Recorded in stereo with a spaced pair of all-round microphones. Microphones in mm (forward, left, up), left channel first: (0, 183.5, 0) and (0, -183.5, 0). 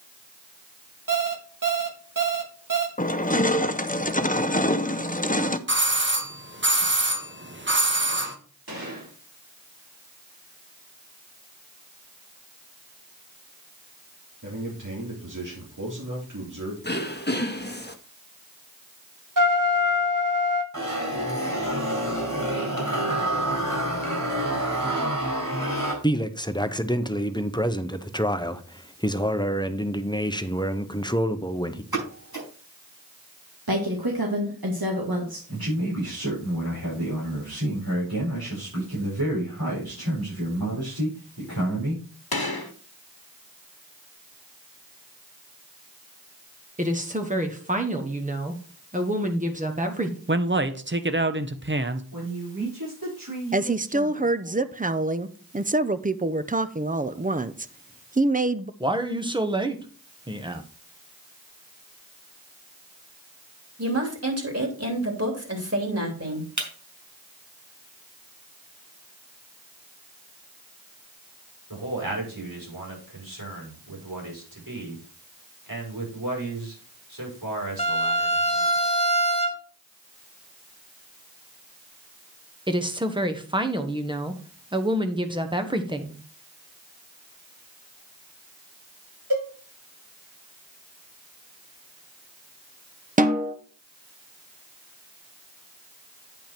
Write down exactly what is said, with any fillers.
Having obtained a position close enough to observe Felix had accidentally been present at the trial. His horror and indignation were uncontrollable when he... Bake in a quick oven and serve at once. And you may be certain when I have the honor of seeing her again, I shall speak in the very highest terms of your modesty, economy. It is so very final, you know. A woman gives up everything. When light, take it out into pans. When he reaches the tree... As he still heard Zip howling, and several people were talking all at once, he made... Why are you so late? He asked. You must enter it in the books and say nothing. The whole attitude is one of concern with what is to be, and with what is so far as the latter. It is so very final, you know. A woman gives up everything.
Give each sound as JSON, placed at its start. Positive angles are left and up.
{"t": 1.1, "sound": "an alarm clock", "side_deg": -60, "distance_m": 1.4}
{"t": 3.0, "sound": "crushing", "side_deg": 25, "distance_m": 0.6}
{"t": 5.7, "sound": "a doorbell", "side_deg": -30, "distance_m": 1.0}
{"t": 8.7, "sound": "a gunshot", "side_deg": -80, "distance_m": 4.0}
{"t": 14.4, "sound": "a man speaking", "side_deg": -55, "distance_m": 2.5}
{"t": 16.8, "sound": "throat clearing", "side_deg": 30, "distance_m": 1.0}
{"t": 19.4, "sound": "a trumpet", "side_deg": -60, "distance_m": 1.2}
{"t": 20.7, "sound": "a zipper", "side_deg": -55, "distance_m": 4.0}
{"t": 26.0, "sound": "a man speaking", "side_deg": 10, "distance_m": 0.7}
{"t": 31.9, "sound": "a pop", "side_deg": -80, "distance_m": 6.0}
{"t": 33.7, "sound": "a woman speaking", "side_deg": -80, "distance_m": 2.0}
{"t": 35.5, "sound": "a man speaking", "side_deg": -80, "distance_m": 5.0}
{"t": 42.3, "sound": "a gunshot", "side_deg": 80, "distance_m": 1.1}
{"t": 46.8, "sound": "a woman speaking", "side_deg": -20, "distance_m": 1.2}
{"t": 50.3, "sound": "a man speaking", "side_deg": -30, "distance_m": 0.8}
{"t": 52.1, "sound": "a woman speaking", "side_deg": -65, "distance_m": 5.0}
{"t": 53.5, "sound": "a woman speaking", "side_deg": -25, "distance_m": 0.5}
{"t": 58.8, "sound": "a man speaking", "side_deg": -15, "distance_m": 1.1}
{"t": 63.8, "sound": "a woman speaking", "side_deg": -40, "distance_m": 3.0}
{"t": 66.6, "sound": "breaking glass", "side_deg": -50, "distance_m": 2.5}
{"t": 71.7, "sound": "a man speaking", "side_deg": -75, "distance_m": 6.0}
{"t": 77.8, "sound": "a violin", "side_deg": 15, "distance_m": 1.2}
{"t": 82.7, "sound": "a woman speaking", "side_deg": -15, "distance_m": 1.1}
{"t": 89.3, "sound": "a cowbell", "side_deg": -85, "distance_m": 5.0}
{"t": 93.2, "sound": "a snare drum", "side_deg": -20, "distance_m": 0.9}